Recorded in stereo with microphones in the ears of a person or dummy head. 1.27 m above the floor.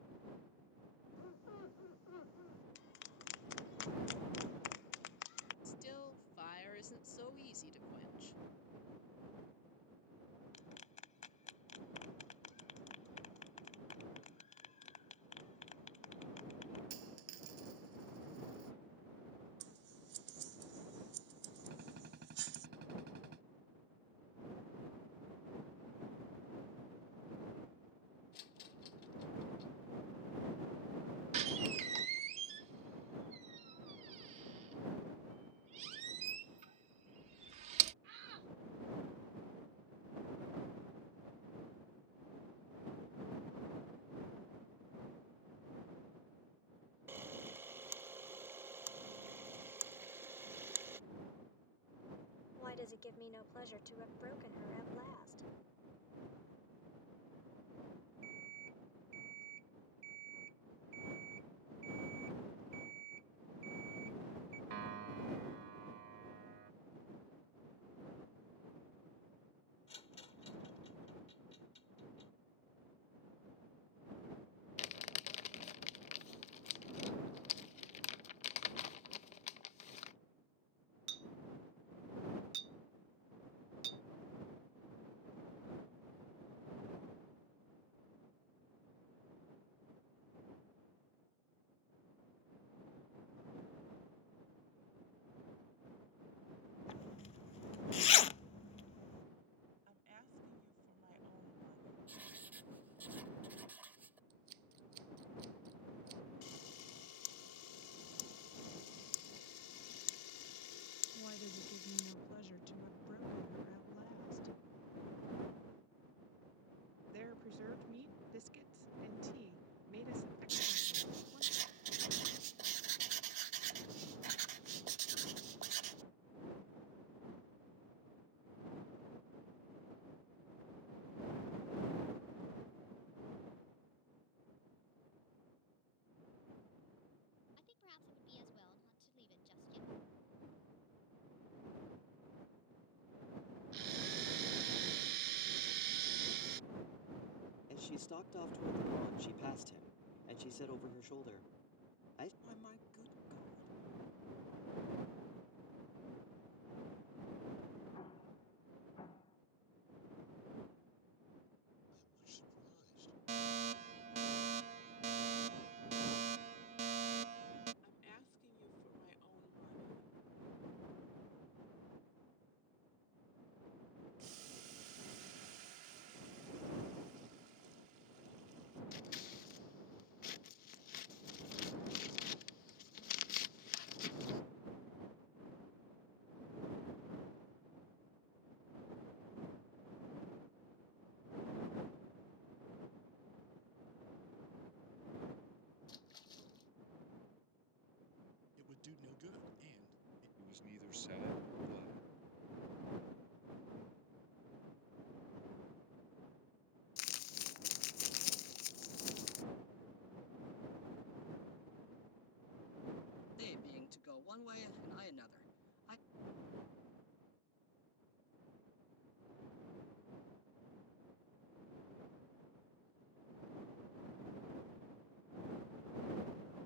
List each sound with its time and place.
1.2 s a squeak: 85° left
2.8 s a clap: 60° left (ahead or behind)
5.7 s a woman speaking: 40° left (ahead or behind)
10.5 s a clap: 35° left (ahead or behind)
16.9 s a dropped coin: 65° right (ahead or behind)
19.6 s scissors: 60° right (ahead or behind)
21.7 s a gunshot: 55° right (ahead or behind)
28.3 s a rattle: 55° left (ahead or behind)
31.3 s a door slam: 35° right (ahead or behind)
38.0 s a shout: 60° right (ahead or behind)
47.1 s a camera shutter: 10° right (ahead or behind)
52.5 s a woman speaking: 20° left (ahead or behind)
58.2 s an alarm clock: 75° right (ahead or behind)
64.7 s a piano: 50° right (ahead or behind)
69.9 s a rattle: 30° left (ahead or behind)
74.8 s crumpling: 40° left (ahead or behind)
81.1 s a clink: 65° right (ahead or behind)
96.9 s a zipper: 35° left (ahead or behind)
99.9 s a woman speaking: 45° right (ahead or behind)
102.1 s writing: 10° right (ahead or behind)
104.3 s scissors: 50° right (ahead or behind)
106.4 s a camera shutter: 85° left
111.1 s a woman speaking: 65° left (ahead or behind)
117.1 s a woman speaking: 60° right (ahead or behind)
120.5 s writing: 40° right (ahead or behind)
137.6 s a woman speaking: 30° left (ahead or behind)
143.7 s a drill: 55° right (ahead or behind)
147.7 s a man speaking: 40° left (ahead or behind)
152.4 s a woman speaking: 40° left (ahead or behind)
157.9 s an explosion: 25° left (ahead or behind)
161.9 s a man speaking: 75° left (ahead or behind)
163.3 s a fire alarm: 40° right (ahead or behind)
167.8 s a woman speaking: 45° left (ahead or behind)
174.2 s boiling: 35° right (ahead or behind)
178.9 s scissors: 45° left (ahead or behind)
195.9 s a splash: 25° left (ahead or behind)
198.6 s a man speaking: 70° right (ahead or behind)
200.4 s a man speaking: 50° right (ahead or behind)
207.0 s crumpling: 55° left (ahead or behind)
213.4 s a man speaking: 80° left